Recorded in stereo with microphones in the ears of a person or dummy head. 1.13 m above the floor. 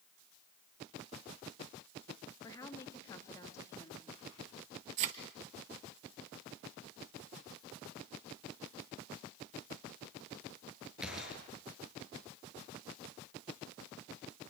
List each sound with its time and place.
2.4 s a woman speaking: 20° left (ahead or behind), 2.5 m
5.0 s a thud: 35° right (ahead or behind), 1.0 m
11.0 s a gunshot: 5° right (ahead or behind), 5 m